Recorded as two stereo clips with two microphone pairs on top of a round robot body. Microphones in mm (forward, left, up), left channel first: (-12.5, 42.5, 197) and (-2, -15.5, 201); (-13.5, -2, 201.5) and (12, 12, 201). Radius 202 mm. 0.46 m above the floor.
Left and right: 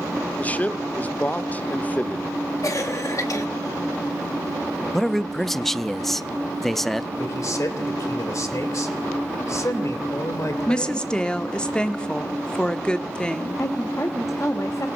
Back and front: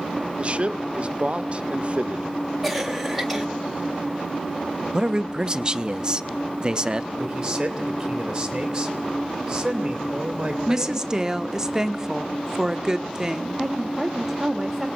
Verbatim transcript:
The ship is bought and fitted. What a rude person she is, they said. Would he sit in the king of the snakes? Send me all my... Missus Dale is thankful for a good thing. I can hardly tell myself.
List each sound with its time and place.
0.4 s a man speaking: 55° left, 0.9 m
2.6 s a cough: 120° left, 1.8 m
4.9 s a man speaking: 30° left, 0.7 m
7.2 s a man speaking: 100° left, 2.5 m
10.7 s a woman speaking: 70° left, 1.1 m
13.6 s a woman speaking: 110° left, 1.4 m